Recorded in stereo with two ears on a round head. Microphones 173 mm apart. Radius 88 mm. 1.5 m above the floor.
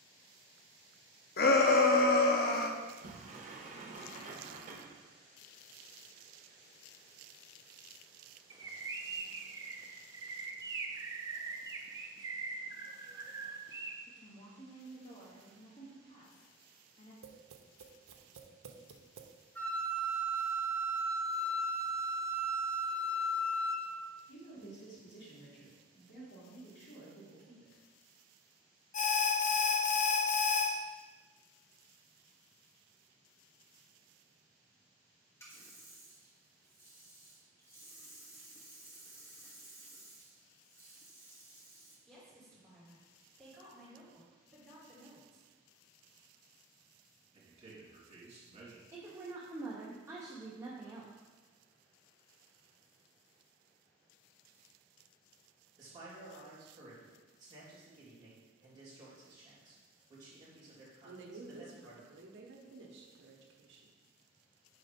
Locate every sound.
1.4 s a shout: 50° left (ahead or behind), 0.5 m
2.8 s a sliding door: 40° right (ahead or behind), 0.8 m
8.5 s a bird: 20° right (ahead or behind), 0.6 m
14.1 s a woman speaking: 35° left (ahead or behind), 1.1 m
17.2 s tapping: 75° right (ahead or behind), 0.6 m
19.6 s a flute: 10° left (ahead or behind), 1.3 m
24.3 s a woman speaking: 65° left (ahead or behind), 2.5 m
28.9 s an alarm: 40° left (ahead or behind), 0.7 m
35.4 s a running tap: 15° left (ahead or behind), 1.3 m
42.1 s a woman speaking: centre (ahead or behind), 2.5 m
47.3 s a man speaking: 35° right (ahead or behind), 2.5 m
48.9 s a woman speaking: 15° right (ahead or behind), 0.8 m
55.8 s a man speaking: 20° right (ahead or behind), 2.5 m
61.0 s a woman speaking: 70° right (ahead or behind), 1.1 m